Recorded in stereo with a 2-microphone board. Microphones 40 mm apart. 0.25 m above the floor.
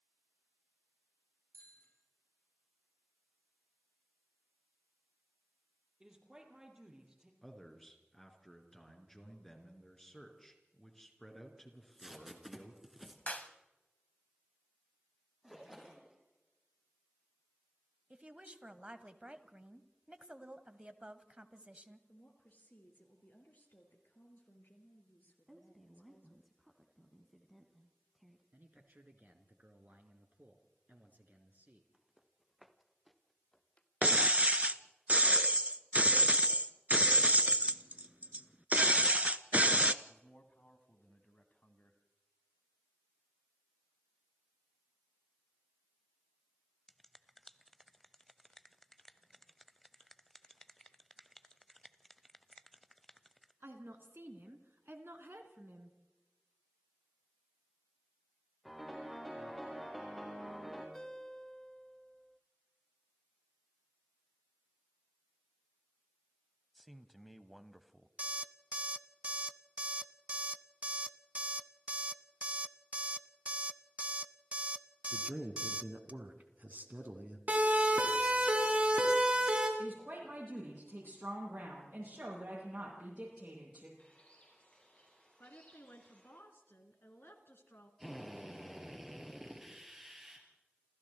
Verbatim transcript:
It is quite my duty to take... Others, after a time, joined them in their search, which spread out to the floor of the oak. If you wish for a lively bright green, mix a little of the above composition. From what proceeds, it will be understood that cones were in general use with... Those big white ones are public buildings, evidently. Terry. Then he pictured again the girl lying in the pool, and once again the sea. More powerful than a direct hunger. I have not seen him. I have not heard from him. Seemed to me wonderful. The drink had been at work as steadily. It is quite my duty to take strong ground and show that I cannot be dictated to. But if they went to Boston and left a strong...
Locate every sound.
1.5 s a bicycle bell: 40° left (ahead or behind), 7.5 m
6.0 s a woman speaking: 20° right (ahead or behind), 6 m
7.4 s a man speaking: 10° left (ahead or behind), 4 m
11.7 s tape being pulled: 10° right (ahead or behind), 3 m
13.3 s a clap: 35° left (ahead or behind), 1.5 m
15.4 s a splash: 20° right (ahead or behind), 4.5 m
18.1 s a woman speaking: 30° right (ahead or behind), 1.3 m
22.1 s a woman speaking: 50° left (ahead or behind), 4 m
25.5 s a woman speaking: 5° right (ahead or behind), 1.9 m
28.5 s a man speaking: 45° right (ahead or behind), 3 m
31.9 s footsteps: 30° right (ahead or behind), 3 m; by 33.9 s 35° left (ahead or behind), 1.9 m
34.0 s breaking glass: 40° right (ahead or behind), 0.7 m
40.0 s a man speaking: 40° left (ahead or behind), 2 m
46.9 s a finger snap: 10° left (ahead or behind), 0.8 m
53.6 s a woman speaking: 65° right (ahead or behind), 3 m
58.6 s a piano: centre (ahead or behind), 6 m
61.0 s a guitar: 15° left (ahead or behind), 0.8 m
66.8 s a man speaking: 5° right (ahead or behind), 1.1 m
68.2 s an alarm clock: 35° right (ahead or behind), 0.8 m
75.1 s a man speaking: 50° right (ahead or behind), 2.5 m
77.5 s a siren: 40° right (ahead or behind), 3 m; by 79.7 s 25° right (ahead or behind), 4.5 m
79.8 s a woman speaking: 50° right (ahead or behind), 9.5 m
84.0 s a bird: 30° left (ahead or behind), 7 m
85.4 s a woman speaking: 60° left (ahead or behind), 3 m
88.0 s a drill: 15° right (ahead or behind), 5 m